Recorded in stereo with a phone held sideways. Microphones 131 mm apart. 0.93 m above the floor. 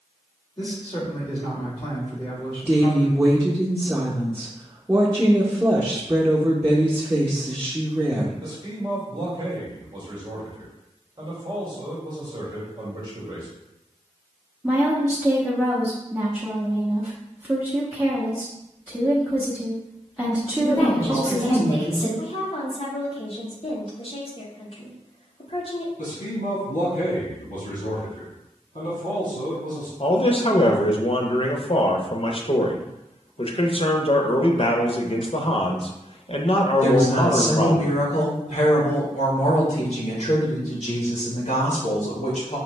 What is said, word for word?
This certainly is not my plan for the evolution. Davy waited in silence, watching a flush spread over Betty's face as she read. The scheme of blockade was resorted to, and a falsehood was asserted on which to base it. My own mistake arose, naturally enough, for too careless, too inquisitive, and too anxious to consider. We have on several occasions been to the Shakespeare country, approaching it. The scheme of blockade was resorted to, and a falsehood was asserted. All this, however, is wandering afar from my story, which concerns our early battles against the Huns, and not our There is not a single miracle, parable, or moral teaching attributed to Jesus in the Gospels of which Paul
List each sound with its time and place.
0.6 s a man speaking: 35° left (ahead or behind), 2.5 m
2.7 s a woman speaking: 20° right (ahead or behind), 0.8 m
8.4 s a man speaking: 35° right (ahead or behind), 1.7 m
14.6 s a woman speaking: 10° right (ahead or behind), 0.7 m
20.6 s a woman speaking: 20° left (ahead or behind), 2 m
22.2 s a woman speaking: 50° left (ahead or behind), 1.0 m
26.0 s a man speaking: 80° left, 1.3 m
30.0 s a man speaking: 45° left (ahead or behind), 0.6 m
36.8 s a woman speaking: 60° left (ahead or behind), 1.3 m